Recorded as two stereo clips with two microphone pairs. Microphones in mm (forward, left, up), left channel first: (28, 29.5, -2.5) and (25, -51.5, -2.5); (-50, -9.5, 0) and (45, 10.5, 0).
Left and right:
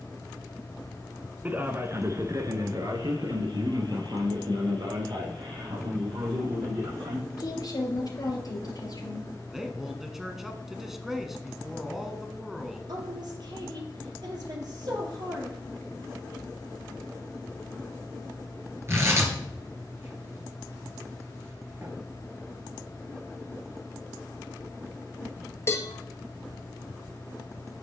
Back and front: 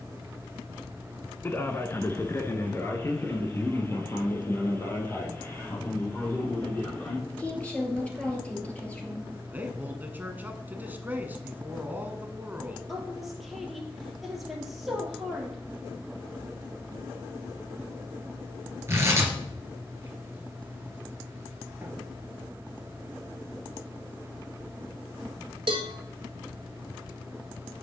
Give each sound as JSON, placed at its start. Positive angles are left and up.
{"t": 1.4, "sound": "a man speaking", "azimuth_deg": -130, "distance_m": 1.1}
{"t": 7.3, "sound": "a woman speaking", "azimuth_deg": 115, "distance_m": 3.0}
{"t": 9.5, "sound": "a man speaking", "azimuth_deg": -15, "distance_m": 1.3}
{"t": 12.9, "sound": "a woman speaking", "azimuth_deg": -75, "distance_m": 4.0}
{"t": 18.9, "sound": "tearing paper", "azimuth_deg": -45, "distance_m": 2.5}
{"t": 25.7, "sound": "a cowbell", "azimuth_deg": 35, "distance_m": 1.4}